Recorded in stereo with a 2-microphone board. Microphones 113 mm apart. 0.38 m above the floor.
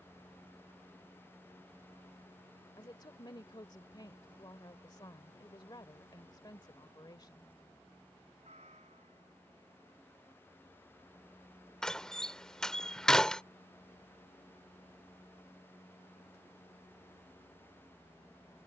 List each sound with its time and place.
2.8 s a woman speaking: 40° left (ahead or behind)
8.4 s a cat meowing: 75° right (ahead or behind)
11.8 s a door slam: 5° left (ahead or behind)